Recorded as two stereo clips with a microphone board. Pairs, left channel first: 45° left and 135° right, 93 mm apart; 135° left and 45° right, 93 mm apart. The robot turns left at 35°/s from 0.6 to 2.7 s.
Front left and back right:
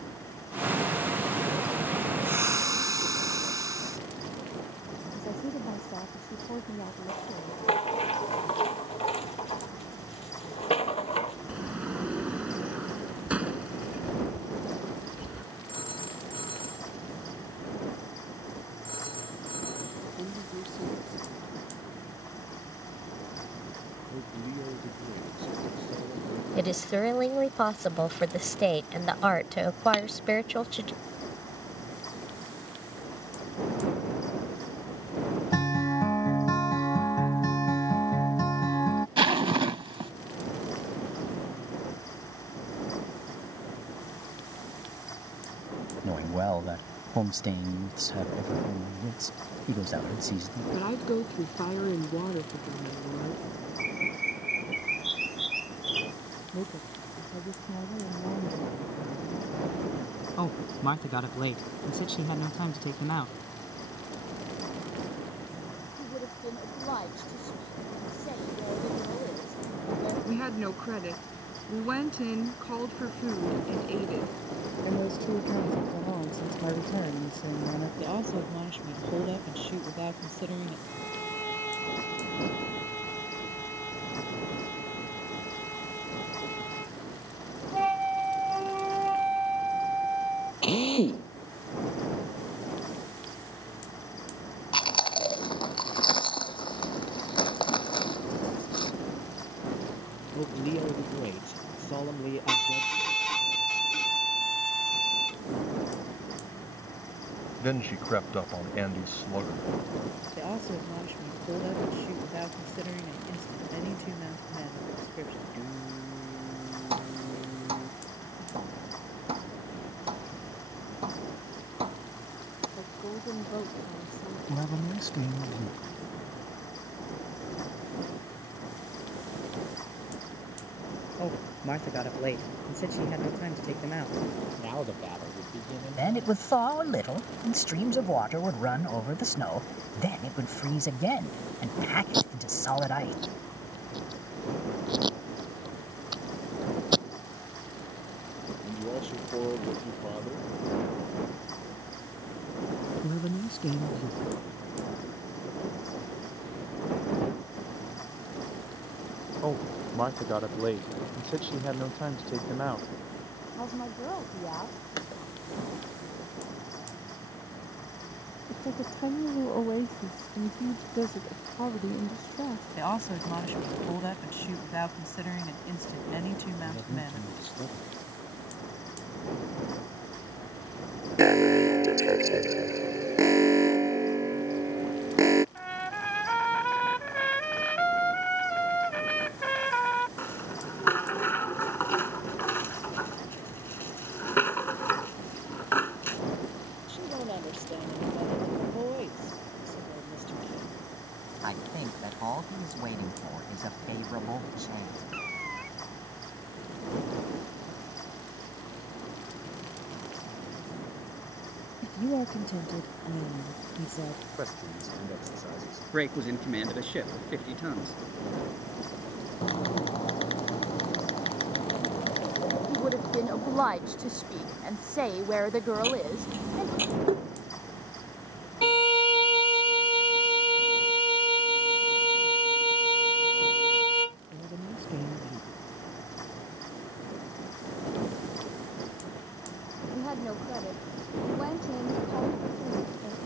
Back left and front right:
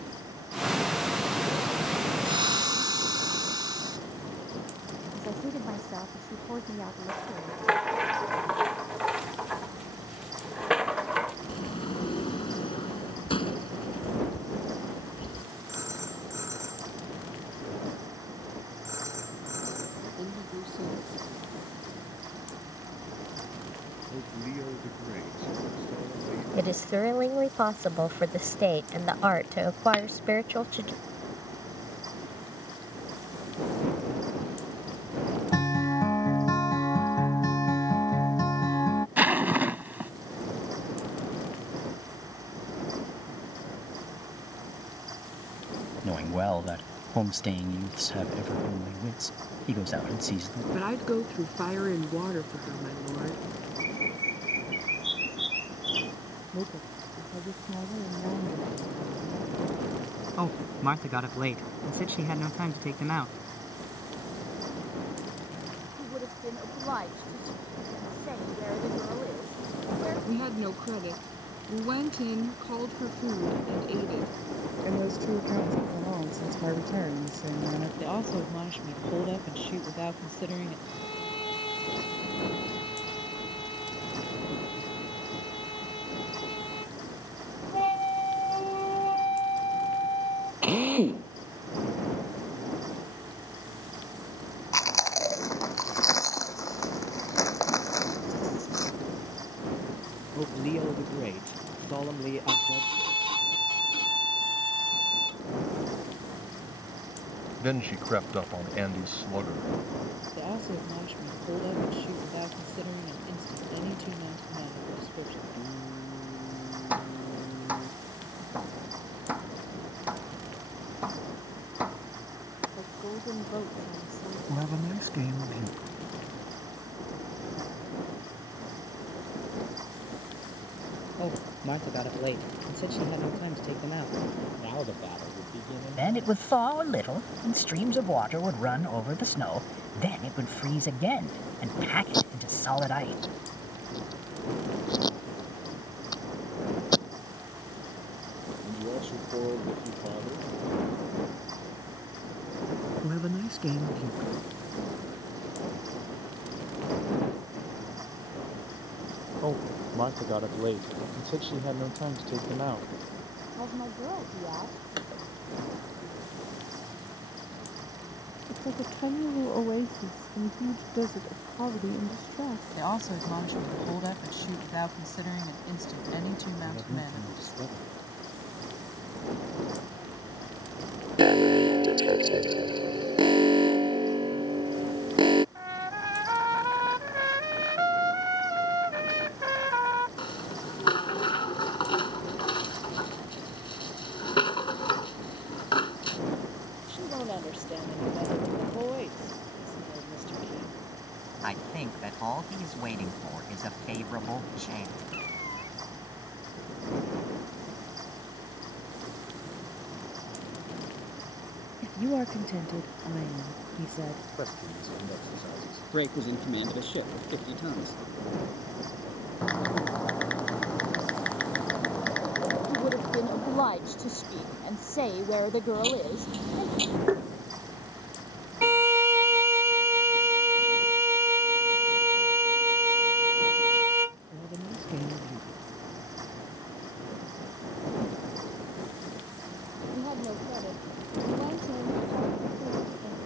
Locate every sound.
2.2 s frying: 70° right; by 4.0 s 85° right
5.1 s a woman speaking: 45° left
7.1 s a rattle: 40° left
11.5 s a sliding door: 150° left
15.7 s a phone ringing: 15° left
20.2 s a woman speaking: 90° right
24.1 s a man speaking: 120° right
26.6 s a woman speaking: 40° right
29.9 s breaking glass: 60° left
35.5 s a guitar: 90° left
39.2 s a zipper: 115° right
46.0 s a man speaking: 130° right
50.7 s a woman speaking: 35° left
53.8 s a bird: 45° right
56.5 s a woman speaking: 65° left
60.4 s a man speaking: 25° left
66.0 s a woman speaking: 30° left
70.3 s a woman speaking: 60° right
74.8 s a woman speaking: 5° left
78.0 s a woman speaking: 145° right
80.9 s a violin: 110° left
87.7 s a flute: 150° left
90.6 s a drill: 30° left
94.7 s chewing: 80° left
100.3 s a man speaking: 60° left
102.5 s a violin: 40° right
107.6 s a man speaking: 5° left
110.4 s a woman speaking: 70° right
115.5 s singing: 150° left
116.9 s tapping: 120° right
122.8 s a woman speaking: 85° left
124.5 s a man speaking: 15° left
131.2 s a man speaking: 105° left
134.6 s a man speaking: 150° left
136.0 s a man speaking: 80° left
142.1 s tape being pulled: 175° right
148.6 s a man speaking: 50° right
153.0 s a man speaking: 35° left
159.4 s a man speaking: 60° right
163.6 s a woman speaking: 15° right
165.0 s dishes clattering: 5° right
168.5 s a woman speaking: 90° left
172.8 s a woman speaking: 105° left
176.5 s a man speaking: 75° left
181.2 s an alarm: 80° right
185.6 s a trumpet: 20° right
190.2 s a rattle: 110° left
196.9 s a woman speaking: 125° right
201.4 s a man speaking: 140° right
205.1 s a cat meowing: 140° left
211.8 s a woman speaking: 60° left
214.4 s a man speaking: 170° left
215.9 s a man speaking: 145° left
219.4 s typing on a keyboard: 60° left
222.7 s a woman speaking: 145° left
225.8 s ticking: 65° right
227.1 s tapping: 110° right
228.6 s a violin: 20° left
234.3 s a man speaking: 125° right
239.9 s a woman speaking: 55° right